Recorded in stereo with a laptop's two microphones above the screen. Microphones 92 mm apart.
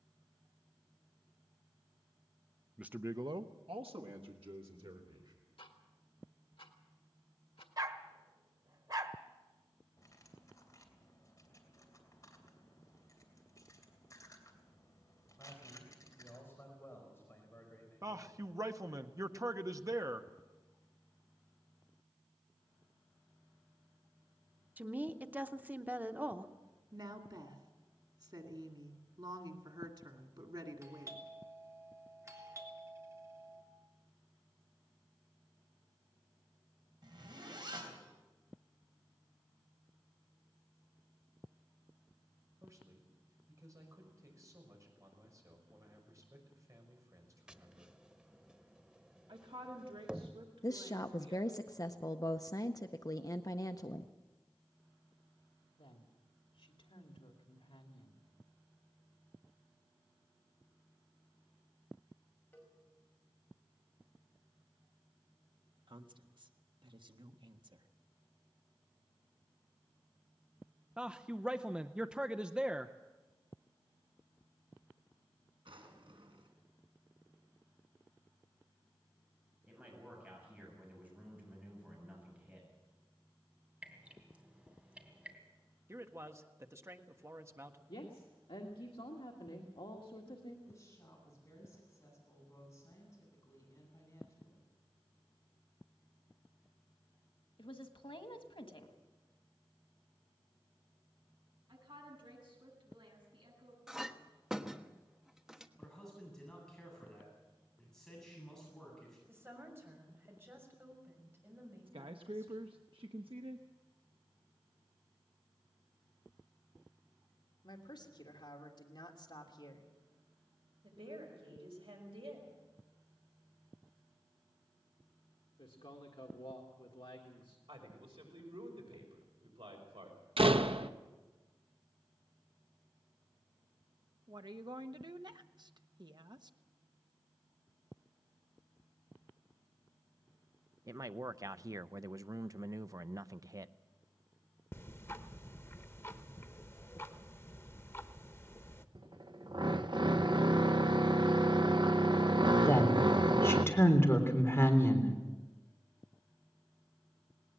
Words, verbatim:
Mister Bigelow also answered Joe's interrogation. We all slept well despite our great vacation. Ah, you riflemen, your target is there. To me, it doesn't seem bad at all. Now, Beth, said Amy, longing for her turn, but ready to wait. Firstly, because I couldn't take so much upon myself when I have respected family friends to remember. I caught in Drake's swift. This shot was very successful both scientifically and financially. Then she turned to her companion. Constance, that is no answer. Ah, you riflemen, your target is there. It might work out here where there was room to maneuver and nothing to hit. Here it was that the strength of Florence Mount. Yes, and it keeps on happening, all sorts of things. This shot was very successful both scientifically and financially. It was as plain as printing. I caught in Drake's swift glance the echo of... But her husband did not care for that, and said she must work if... The summer term had just opened in the Maple Skyscrapers, she conceded. My persecutor, however, did not stop here. The barricades hemmed in. Raskolnikov walked with leggings. I think it will simply ruin the paper, replied Clark. What are you going to do next? He asked. It might work out here where there was room to maneuver and nothing to hit. Then she turned to her companion.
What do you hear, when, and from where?
2.8 s a man speaking: 10° right (ahead or behind), 0.9 m; by 5.5 s 70° right (ahead or behind), 3.5 m
5.6 s ticking: 75° left (ahead or behind), 1.8 m
7.8 s a dog barking: 45° right (ahead or behind), 1.5 m
10.0 s cutlery clinking: 35° left (ahead or behind), 3 m
15.4 s a man speaking: 25° left (ahead or behind), 4 m
18.0 s a man speaking: 35° right (ahead or behind), 0.8 m
24.8 s a woman speaking: 20° right (ahead or behind), 0.8 m
26.9 s a woman speaking: 55° right (ahead or behind), 2.0 m
30.8 s a doorbell: 35° right (ahead or behind), 3.5 m
37.0 s a zipper: 55° right (ahead or behind), 3.5 m
42.6 s a man speaking: 35° right (ahead or behind), 6.5 m
47.5 s tapping: 10° right (ahead or behind), 0.9 m
49.3 s a woman speaking: 75° right (ahead or behind), 2 m
50.6 s a woman speaking: 40° left (ahead or behind), 0.6 m
55.8 s a woman speaking: 75° left (ahead or behind), 2.5 m
62.5 s a cowbell: 20° left (ahead or behind), 5.5 m
65.9 s a woman speaking: 60° right (ahead or behind), 1.5 m
71.0 s a man speaking: 10° right (ahead or behind), 0.6 m
75.7 s a drawer: 70° right (ahead or behind), 3 m
79.7 s a man speaking: 15° right (ahead or behind), 8 m
83.8 s dripping: 15° right (ahead or behind), 3 m
85.9 s a man speaking: 30° right (ahead or behind), 1.4 m
87.9 s a woman speaking: 70° left (ahead or behind), 1.8 m
90.7 s a woman speaking: 30° left (ahead or behind), 9.5 m
97.6 s a woman speaking: 65° left (ahead or behind), 1.7 m
101.7 s a woman speaking: 60° right (ahead or behind), 8.5 m
103.9 s a clink: 5° right (ahead or behind), 1.2 m
105.8 s a man speaking: 5° left (ahead or behind), 8 m
109.3 s a woman speaking: 25° right (ahead or behind), 6.5 m
111.9 s a man speaking: 75° right (ahead or behind), 0.8 m
117.6 s a man speaking: 55° left (ahead or behind), 2.5 m
120.8 s a woman speaking: 75° right (ahead or behind), 6 m
125.6 s a man speaking: 65° left (ahead or behind), 1.7 m
127.7 s a man speaking: 80° right, 5 m
130.4 s a door slam: 80° right, 0.8 m
134.3 s a woman speaking: 55° right (ahead or behind), 0.9 m
140.9 s a man speaking: 40° right (ahead or behind), 0.5 m
144.7 s ticking: 25° left (ahead or behind), 0.9 m
148.9 s a drill: 55° right (ahead or behind), 0.9 m
152.7 s a woman speaking: 25° left (ahead or behind), 3.5 m